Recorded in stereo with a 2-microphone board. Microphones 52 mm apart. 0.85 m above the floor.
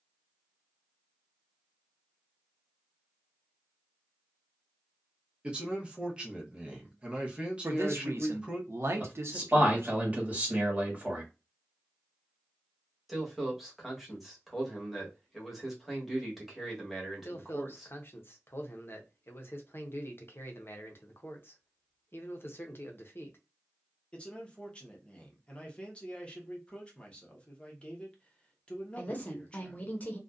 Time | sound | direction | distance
5.4 | a man speaking | 20° right (ahead or behind) | 0.8 m
7.6 | a man speaking | 55° right (ahead or behind) | 0.7 m
9.0 | a man speaking | 30° right (ahead or behind) | 1.4 m
13.1 | a man speaking | 5° right (ahead or behind) | 1.1 m
17.2 | a man speaking | 50° left (ahead or behind) | 0.6 m
24.1 | a man speaking | 20° left (ahead or behind) | 0.8 m
29.0 | a woman speaking | 30° left (ahead or behind) | 0.9 m